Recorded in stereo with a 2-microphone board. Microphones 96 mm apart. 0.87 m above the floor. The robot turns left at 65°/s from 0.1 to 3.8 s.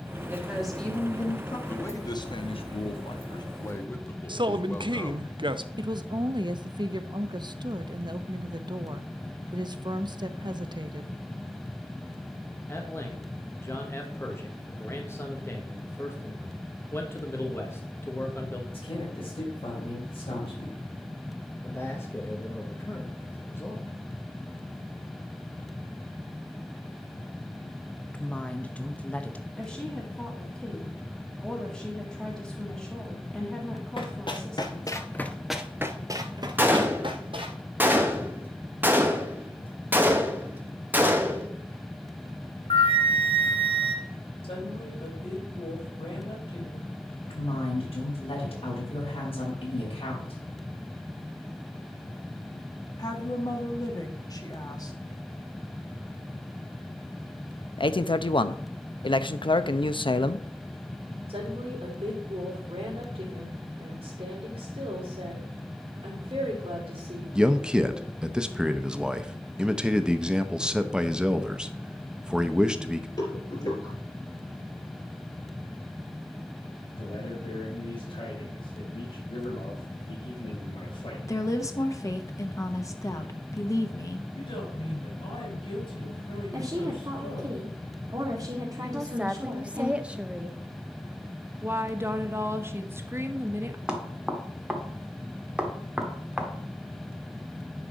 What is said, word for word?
It has even been properly. The Spanish bullfighters play with the bull. Sullivan King, yes. It was only as the figure of Uncas stood in the opening of the door that his firm step hesitated. At length, John F. Pershing, the grandson of Daniel, the first one, went to the Middle West to work on buildings. Kenneth the stoop farming staunch me. The basket of an overturned was all. Mind, don't let it. If she had fought a king, or if she had tried to swim ashore and had not called for assistance. Suddenly, the big wolf ran up to me. Mind, don't let it out of your hands on any account. How's your mother living? She asked. eighteen thirty-one. Election clerk in New Salem. Suddenly a big wolf ran up to him and standing still said, I'm very glad to see you. Young Kit, at this period of his life, imitated the example set by his elders, for he wished to be... There lives more faith in honest doubt, believe me. You don't mean that I am guilty of hurting. If she had fought with Kitty, or if she had tried to swim ashore. When you say it, Cherie. Why, darn it all, she'd scream the minute...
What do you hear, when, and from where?
0.3 s a woman speaking: 155° right, 1.8 m; by 1.6 s 120° left, 1.8 m
1.7 s a man speaking: 160° left, 1.0 m; by 5.2 s 25° left, 1.0 m
4.3 s a man speaking: 55° right (ahead or behind), 0.6 m
5.8 s a woman speaking: 50° right (ahead or behind), 0.6 m
12.7 s a man speaking: 25° left (ahead or behind), 1.2 m
18.7 s a man speaking: 75° left (ahead or behind), 3.5 m
21.6 s a man speaking: 25° left (ahead or behind), 1.1 m
28.1 s a woman speaking: 15° left (ahead or behind), 0.9 m
29.6 s a woman speaking: 5° left (ahead or behind), 2 m
34.0 s running footsteps: 60° left (ahead or behind), 1.7 m; by 37.6 s 65° right (ahead or behind), 2 m
36.6 s a gunshot: 20° right (ahead or behind), 1.2 m
42.7 s a flute: 65° left (ahead or behind), 1.5 m
44.4 s a woman speaking: 70° left (ahead or behind), 4 m
47.2 s a woman speaking: 80° left, 4 m
53.0 s a woman speaking: 40° left (ahead or behind), 1.4 m
57.8 s a man speaking: 60° left (ahead or behind), 0.5 m
61.3 s a woman speaking: 70° right (ahead or behind), 3 m
67.3 s a man speaking: 10° right (ahead or behind), 0.6 m
73.2 s a rattle: 45° left (ahead or behind), 2.5 m
77.0 s a man speaking: 60° left (ahead or behind), 4 m
81.3 s a woman speaking: 35° left (ahead or behind), 1.0 m
84.3 s a woman speaking: 55° left (ahead or behind), 6 m
86.5 s a woman speaking: 40° right (ahead or behind), 1.7 m
88.9 s a woman speaking: 10° right (ahead or behind), 0.7 m
91.6 s a woman speaking: 25° right (ahead or behind), 0.9 m
93.9 s knocking: 10° right (ahead or behind), 1.3 m